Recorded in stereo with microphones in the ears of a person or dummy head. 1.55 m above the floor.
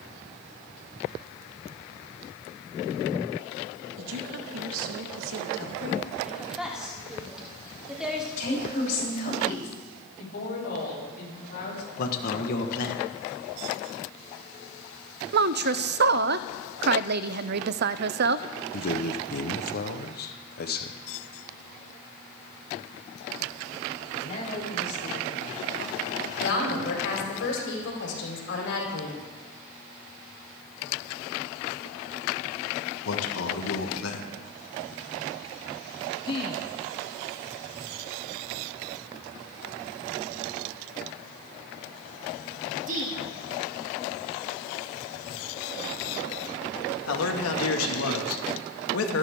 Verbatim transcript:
Did you come here so to see the tofu? Confess that there is tofu and cookies. Before it all, in clouds. What are your plans? Montresor? Cried Lady Henry beside herself. You don't need green flowers, I said. The onlooker asked the first needful questions automatically. What are your plans? Hmm. D. I learned how dear she was. With her,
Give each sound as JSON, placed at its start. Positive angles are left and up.
{"t": 4.0, "sound": "a woman speaking", "side_deg": -75, "distance_m": 1.5}
{"t": 6.2, "sound": "a woman speaking", "side_deg": 0, "distance_m": 3.5}
{"t": 8.4, "sound": "a woman speaking", "side_deg": 45, "distance_m": 8.0}
{"t": 10.2, "sound": "a woman speaking", "side_deg": 55, "distance_m": 8.0}
{"t": 12.0, "sound": "a man speaking", "side_deg": 50, "distance_m": 1.4}
{"t": 15.3, "sound": "a woman speaking", "side_deg": -55, "distance_m": 0.5}
{"t": 18.7, "sound": "a man speaking", "side_deg": 55, "distance_m": 1.0}
{"t": 24.1, "sound": "a man speaking", "side_deg": 40, "distance_m": 8.5}
{"t": 26.4, "sound": "a woman speaking", "side_deg": 70, "distance_m": 4.5}
{"t": 33.0, "sound": "a man speaking", "side_deg": 85, "distance_m": 2.0}
{"t": 36.2, "sound": "a woman speaking", "side_deg": 25, "distance_m": 0.8}
{"t": 42.9, "sound": "a woman speaking", "side_deg": -45, "distance_m": 2.5}
{"t": 47.1, "sound": "a man speaking", "side_deg": 80, "distance_m": 2.0}